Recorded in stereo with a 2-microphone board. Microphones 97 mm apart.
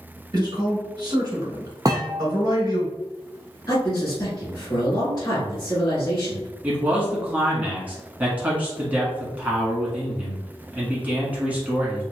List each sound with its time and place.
0.3 s a man speaking: 40° right (ahead or behind), 1.4 m
1.9 s a thud: 40° right (ahead or behind), 0.6 m
3.7 s a man speaking: 40° left (ahead or behind), 1.9 m
6.6 s a man speaking: 15° right (ahead or behind), 1.0 m